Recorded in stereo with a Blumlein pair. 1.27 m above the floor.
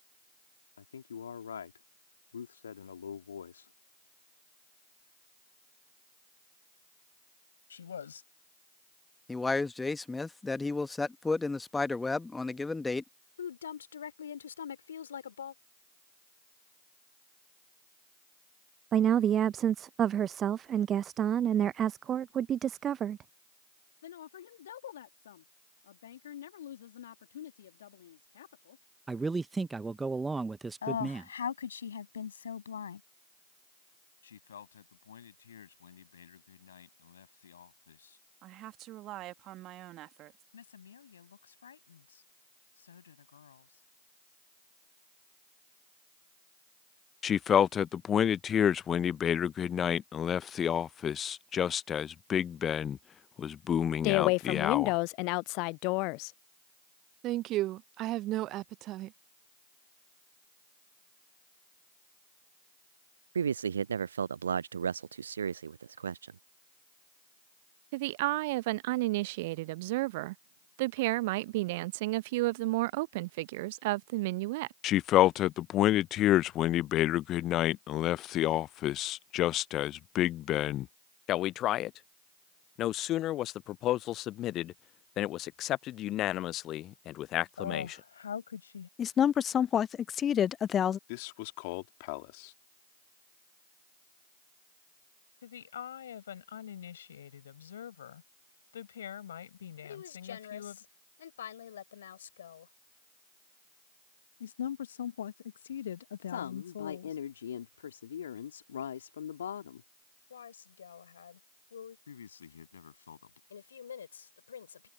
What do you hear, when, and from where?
0.8 s a man speaking: 70° left
7.7 s a man speaking: 70° left
9.3 s a man speaking: 10° left
13.4 s a woman speaking: 65° left
18.9 s a woman speaking: 25° right
24.0 s a woman speaking: 60° left
29.1 s a man speaking: 10° right
30.8 s a woman speaking: 70° left
34.2 s a man speaking: 65° left
38.4 s a woman speaking: 35° right
40.5 s a woman speaking: 70° left
47.2 s a man speaking: 25° left
54.0 s a woman speaking: 45° left
57.2 s a woman speaking: 35° right
63.4 s a man speaking: 70° right
67.9 s a woman speaking: 50° right
74.8 s a man speaking: 35° left
81.3 s a man speaking: 35° left
87.6 s a woman speaking: 70° left
89.0 s a woman speaking: 25° left
91.1 s a man speaking: 50° left
95.4 s a woman speaking: 65° left
99.8 s a woman speaking: 65° left
104.4 s a woman speaking: 65° left
106.3 s a woman speaking: 65° left
110.3 s a woman speaking: 70° left
112.1 s a man speaking: 70° left
113.5 s a woman speaking: 70° left